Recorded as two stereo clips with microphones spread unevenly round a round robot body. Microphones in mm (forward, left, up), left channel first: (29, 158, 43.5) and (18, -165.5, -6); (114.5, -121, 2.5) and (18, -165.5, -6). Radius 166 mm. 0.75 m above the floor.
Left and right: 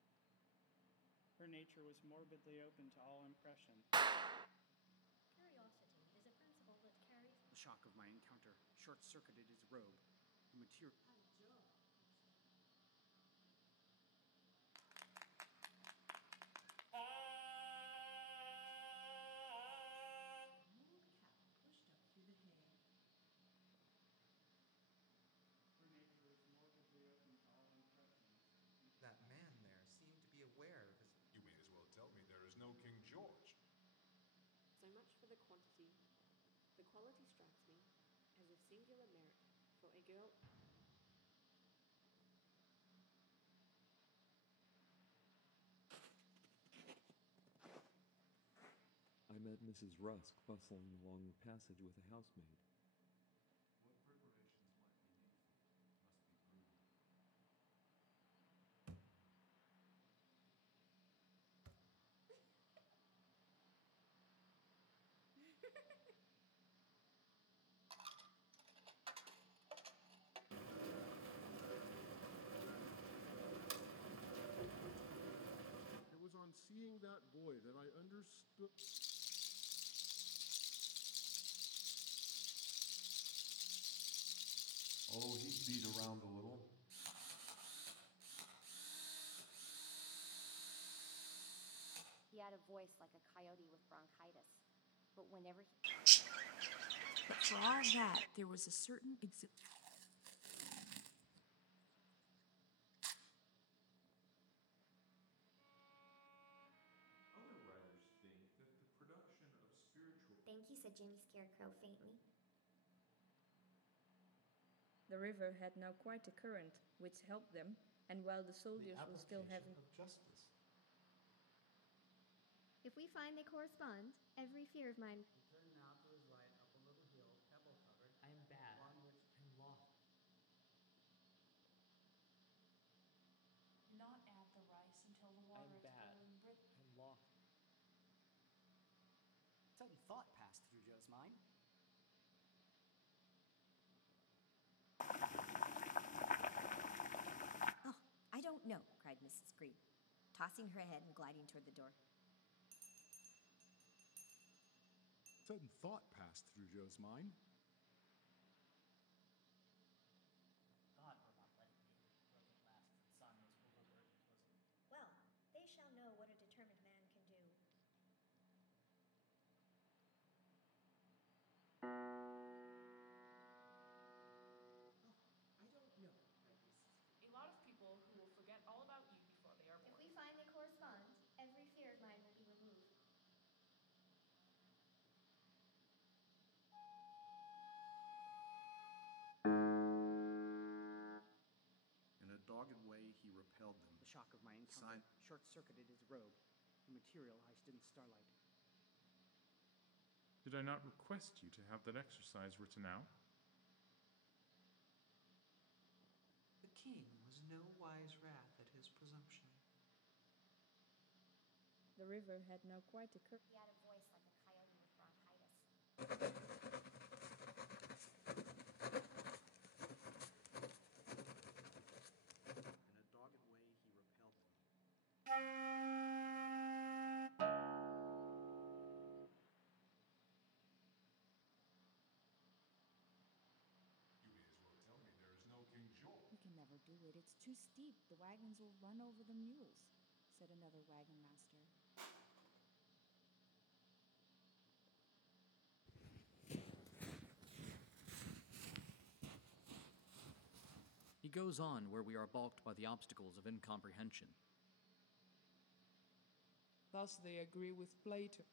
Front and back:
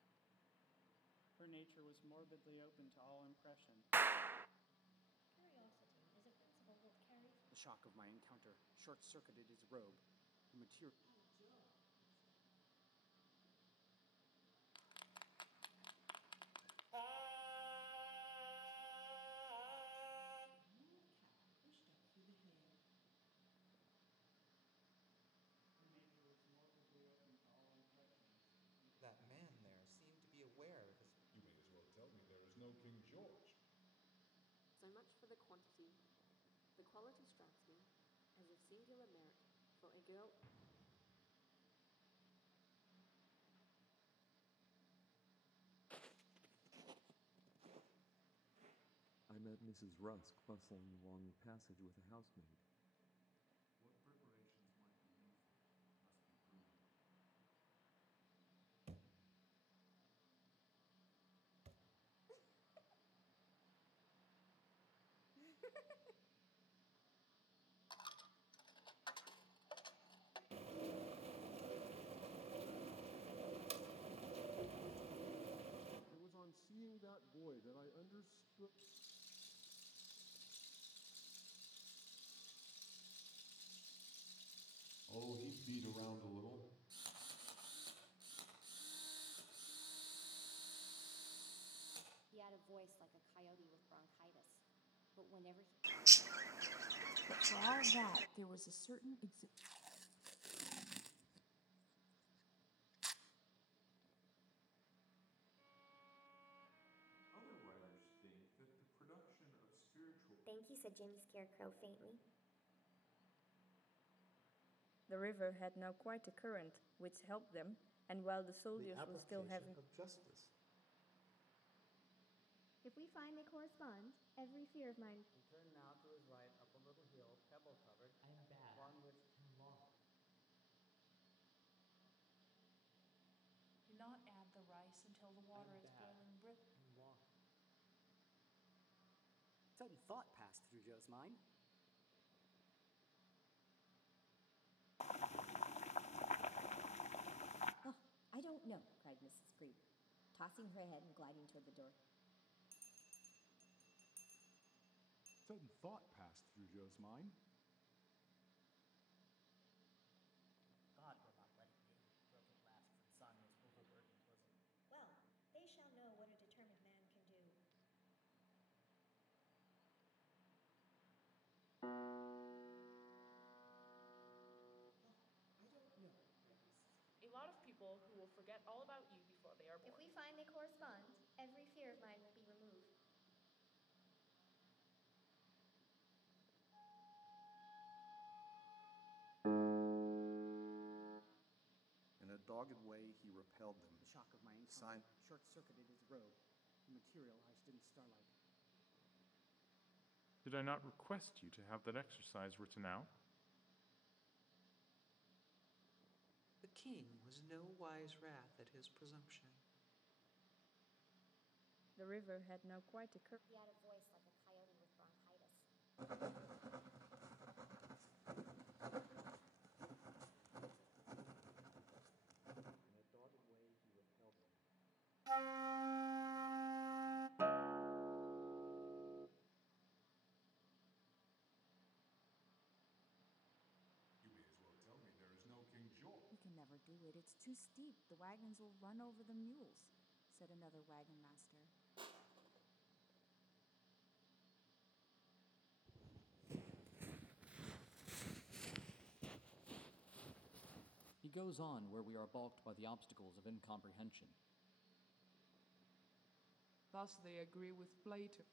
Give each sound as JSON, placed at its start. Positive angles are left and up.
{"t": 1.4, "sound": "a man speaking", "azimuth_deg": 20, "distance_m": 1.3}
{"t": 3.9, "sound": "a clap", "azimuth_deg": -130, "distance_m": 0.5}
{"t": 5.3, "sound": "a woman speaking", "azimuth_deg": 30, "distance_m": 3.5}
{"t": 7.5, "sound": "a man speaking", "azimuth_deg": -125, "distance_m": 1.1}
{"t": 11.0, "sound": "a woman speaking", "azimuth_deg": -145, "distance_m": 9.5}
{"t": 14.8, "sound": "a clap", "azimuth_deg": -15, "distance_m": 1.7}
{"t": 16.9, "sound": "singing", "azimuth_deg": -105, "distance_m": 4.0}
{"t": 20.6, "sound": "a woman speaking", "azimuth_deg": -145, "distance_m": 9.0}
{"t": 25.8, "sound": "a man speaking", "azimuth_deg": -155, "distance_m": 6.0}
{"t": 29.0, "sound": "a man speaking", "azimuth_deg": -145, "distance_m": 3.0}
{"t": 31.3, "sound": "a man speaking", "azimuth_deg": 65, "distance_m": 3.0}
{"t": 34.8, "sound": "a woman speaking", "azimuth_deg": -25, "distance_m": 1.9}
{"t": 40.4, "sound": "an explosion", "azimuth_deg": -40, "distance_m": 7.0}
{"t": 45.9, "sound": "footsteps", "azimuth_deg": -45, "distance_m": 1.2}
{"t": 49.3, "sound": "a man speaking", "azimuth_deg": 30, "distance_m": 0.6}
{"t": 53.8, "sound": "a man speaking", "azimuth_deg": -90, "distance_m": 9.0}
{"t": 58.9, "sound": "a thud", "azimuth_deg": -140, "distance_m": 1.3}
{"t": 62.3, "sound": "laughter", "azimuth_deg": -40, "distance_m": 1.6}
{"t": 67.9, "sound": "a dropped coin", "azimuth_deg": -15, "distance_m": 1.6}
{"t": 70.5, "sound": "dishes clattering", "azimuth_deg": -145, "distance_m": 2.5}
{"t": 76.1, "sound": "a man speaking", "azimuth_deg": 60, "distance_m": 1.0}
{"t": 78.8, "sound": "a rattle", "azimuth_deg": 105, "distance_m": 1.2}
{"t": 85.1, "sound": "a man speaking", "azimuth_deg": 5, "distance_m": 5.5}
{"t": 86.9, "sound": "a drill", "azimuth_deg": -110, "distance_m": 10.0}
{"t": 92.3, "sound": "a woman speaking", "azimuth_deg": -175, "distance_m": 1.2}
{"t": 95.8, "sound": "a bird", "azimuth_deg": -85, "distance_m": 0.5}
{"t": 97.3, "sound": "a woman speaking", "azimuth_deg": 55, "distance_m": 0.8}
{"t": 99.6, "sound": "tape being pulled", "azimuth_deg": -65, "distance_m": 1.5}
{"t": 105.6, "sound": "a violin", "azimuth_deg": -85, "distance_m": 3.5}
{"t": 107.3, "sound": "a man speaking", "azimuth_deg": -40, "distance_m": 8.5}
{"t": 110.5, "sound": "a woman speaking", "azimuth_deg": -50, "distance_m": 3.0}
{"t": 115.1, "sound": "a woman speaking", "azimuth_deg": -45, "distance_m": 1.1}
{"t": 118.8, "sound": "a man speaking", "azimuth_deg": -95, "distance_m": 3.5}
{"t": 122.8, "sound": "a woman speaking", "azimuth_deg": 75, "distance_m": 0.7}
{"t": 125.3, "sound": "a man speaking", "azimuth_deg": -45, "distance_m": 3.0}
{"t": 128.2, "sound": "a man speaking", "azimuth_deg": 155, "distance_m": 3.0}
{"t": 133.9, "sound": "a woman speaking", "azimuth_deg": -70, "distance_m": 4.5}
{"t": 135.5, "sound": "a man speaking", "azimuth_deg": 165, "distance_m": 1.5}
{"t": 139.8, "sound": "a man speaking", "azimuth_deg": -90, "distance_m": 1.7}
{"t": 145.0, "sound": "boiling", "azimuth_deg": 20, "distance_m": 0.7}
{"t": 147.8, "sound": "a woman speaking", "azimuth_deg": 60, "distance_m": 1.1}
{"t": 152.7, "sound": "a bell", "azimuth_deg": -90, "distance_m": 7.5}
{"t": 155.5, "sound": "a man speaking", "azimuth_deg": 115, "distance_m": 0.6}
{"t": 161.0, "sound": "a man speaking", "azimuth_deg": -85, "distance_m": 5.5}
{"t": 164.9, "sound": "a woman speaking", "azimuth_deg": 20, "distance_m": 4.0}
{"t": 171.8, "sound": "a piano", "azimuth_deg": -10, "distance_m": 1.7}
{"t": 175.0, "sound": "a woman speaking", "azimuth_deg": -140, "distance_m": 10.0}
{"t": 177.2, "sound": "a woman speaking", "azimuth_deg": -60, "distance_m": 4.0}
{"t": 179.8, "sound": "a woman speaking", "azimuth_deg": -70, "distance_m": 5.5}
{"t": 186.7, "sound": "a flute", "azimuth_deg": 130, "distance_m": 1.5}
{"t": 189.4, "sound": "a piano", "azimuth_deg": 150, "distance_m": 1.1}
{"t": 192.2, "sound": "a man speaking", "azimuth_deg": -110, "distance_m": 1.6}
{"t": 194.0, "sound": "a man speaking", "azimuth_deg": -175, "distance_m": 1.0}
{"t": 200.4, "sound": "a man speaking", "azimuth_deg": -55, "distance_m": 0.9}
{"t": 206.6, "sound": "a woman speaking", "azimuth_deg": -65, "distance_m": 3.0}
{"t": 212.0, "sound": "a woman speaking", "azimuth_deg": -95, "distance_m": 0.6}
{"t": 213.5, "sound": "a woman speaking", "azimuth_deg": -120, "distance_m": 3.0}
{"t": 216.0, "sound": "writing", "azimuth_deg": 135, "distance_m": 0.7}
{"t": 222.9, "sound": "a man speaking", "azimuth_deg": 140, "distance_m": 2.0}
{"t": 225.3, "sound": "a flute", "azimuth_deg": -135, "distance_m": 0.8}
{"t": 227.4, "sound": "a guitar", "azimuth_deg": -90, "distance_m": 1.5}
{"t": 234.2, "sound": "a man speaking", "azimuth_deg": -90, "distance_m": 7.0}
{"t": 236.3, "sound": "a woman speaking", "azimuth_deg": -40, "distance_m": 0.9}
{"t": 242.0, "sound": "crushing", "azimuth_deg": -120, "distance_m": 4.0}
{"t": 245.9, "sound": "running footsteps", "azimuth_deg": 135, "distance_m": 1.2}
{"t": 251.2, "sound": "a man speaking", "azimuth_deg": 40, "distance_m": 0.6}
{"t": 256.9, "sound": "a woman speaking", "azimuth_deg": 150, "distance_m": 0.7}